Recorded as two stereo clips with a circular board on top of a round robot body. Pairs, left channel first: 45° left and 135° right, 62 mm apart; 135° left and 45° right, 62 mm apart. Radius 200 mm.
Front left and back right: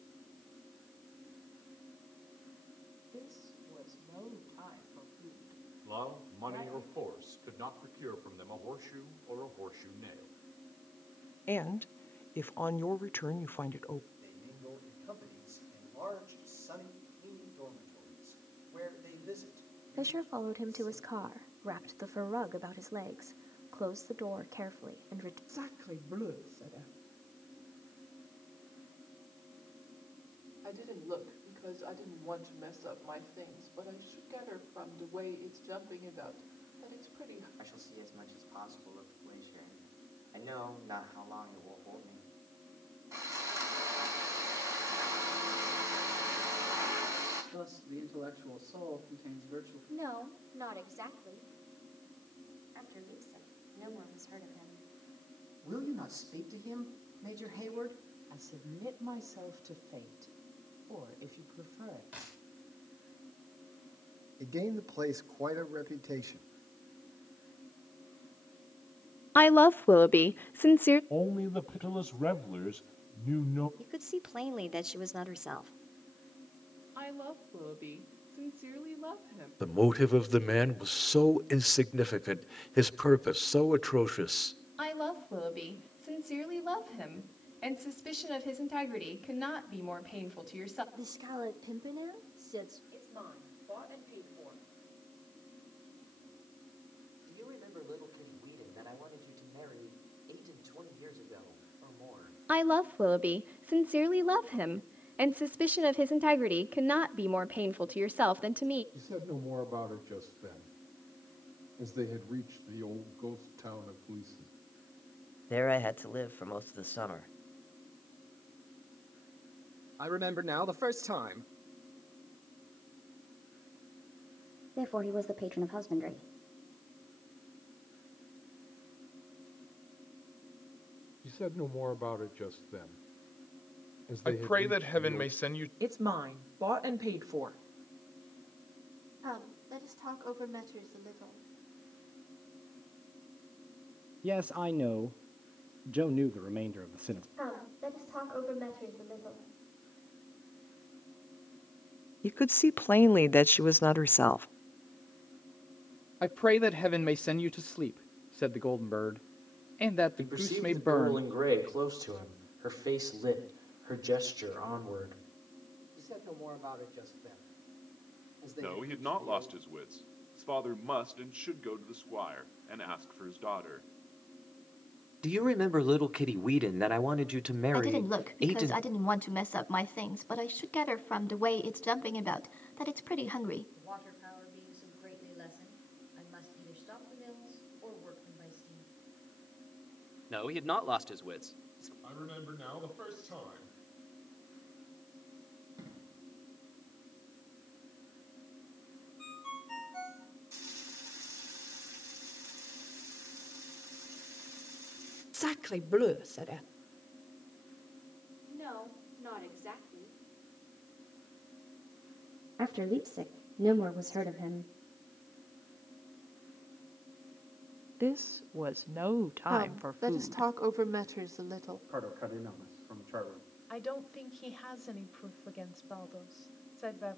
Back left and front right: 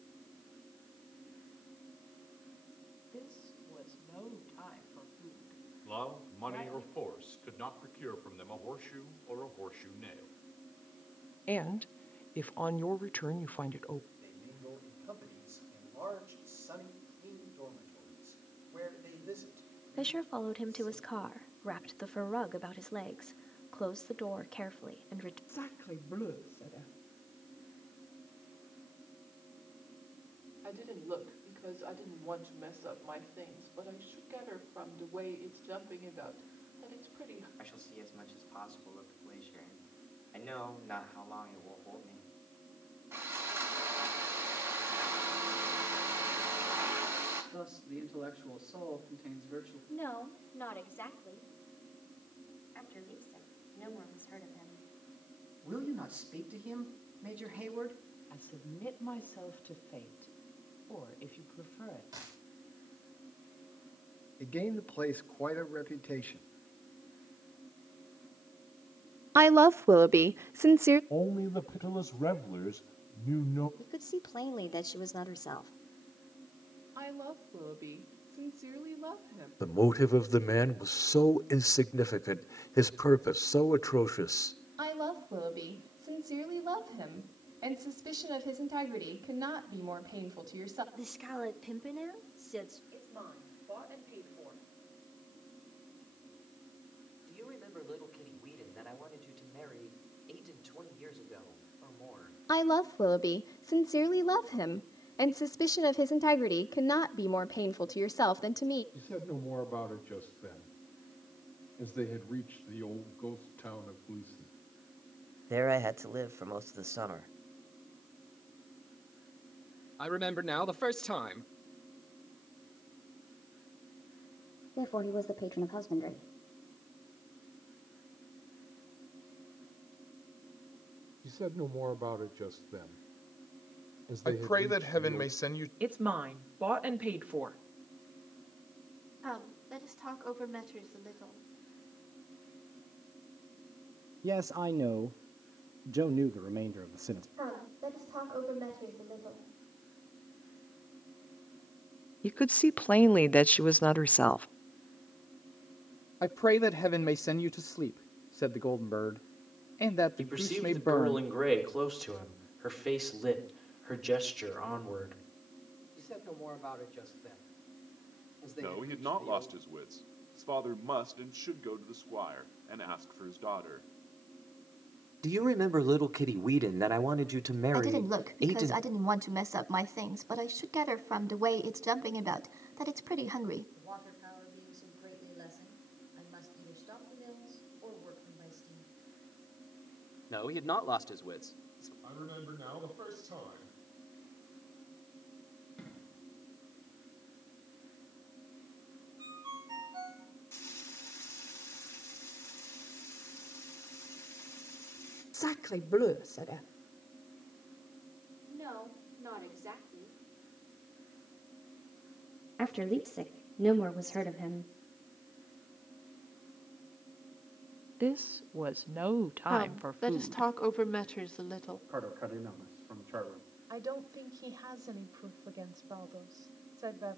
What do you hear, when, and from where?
3.1 s a woman speaking: 145° right, 8 m
5.8 s a man speaking: 150° right, 3 m
11.5 s a woman speaking: 80° left, 0.6 m
14.2 s a man speaking: 95° right, 7.5 m
20.0 s a woman speaking: 150° right, 1.1 m
25.5 s a woman speaking: 175° right, 2 m
30.6 s a woman speaking: 100° right, 5.5 m
37.6 s a man speaking: 145° right, 6.5 m
43.1 s sawing: 95° right, 5 m
47.5 s a man speaking: 120° right, 3.5 m
49.9 s a woman speaking: 170° right, 3.5 m
52.8 s a woman speaking: 160° right, 6.5 m
55.6 s a man speaking: 110° right, 8.5 m
58.3 s a woman speaking: 165° right, 2.5 m
62.1 s a dropped coin: 65° right, 9.5 m
64.4 s a man speaking: 160° right, 1.4 m
69.3 s a woman speaking: 5° right, 0.5 m
71.1 s a man speaking: 115° left, 1.1 m
73.8 s a woman speaking: 145° left, 1.0 m
77.0 s a woman speaking: 80° right, 2.5 m
79.6 s a man speaking: 135° left, 1.0 m
84.8 s a woman speaking: 50° right, 3 m
90.9 s a woman speaking: 130° right, 1.8 m
92.9 s a woman speaking: 95° right, 5 m
97.3 s a man speaking: 135° right, 5 m
102.5 s a woman speaking: 160° left, 0.8 m
108.9 s a man speaking: 165° right, 2 m
115.5 s a man speaking: 10° right, 0.9 m
120.0 s a man speaking: 145° right, 0.6 m
124.8 s a woman speaking: 145° left, 0.9 m
131.2 s a man speaking: 25° right, 0.6 m
134.2 s a man speaking: 110° left, 0.7 m
135.8 s a woman speaking: 110° right, 1.7 m
139.2 s a woman speaking: 125° right, 2.5 m
144.2 s a man speaking: 65° right, 0.6 m
147.4 s a woman speaking: 55° right, 5 m
152.2 s a woman speaking: 80° left, 0.6 m
156.2 s a man speaking: 115° left, 0.5 m
160.2 s a man speaking: 135° right, 4.5 m
166.0 s a man speaking: 145° right, 4.5 m
168.6 s a man speaking: 65° right, 1.1 m
175.2 s a man speaking: 60° right, 1.3 m
177.7 s a woman speaking: 15° right, 1.2 m
183.8 s a woman speaking: 65° right, 7 m
190.3 s a man speaking: 140° left, 0.9 m
192.0 s a man speaking: 55° right, 6 m
195.8 s an explosion: 140° right, 7.5 m
199.2 s a ringtone: 50° right, 4 m
200.5 s frying: 175° right, 3 m
205.3 s a woman speaking: 135° left, 1.1 m
208.5 s a woman speaking: 80° right, 5.5 m
212.6 s a woman speaking: 135° right, 1.6 m
218.0 s a woman speaking: 95° right, 0.6 m
219.5 s a woman speaking: 155° right, 1.0 m
221.9 s a man speaking: 95° right, 2.5 m
223.7 s a woman speaking: 45° right, 1.6 m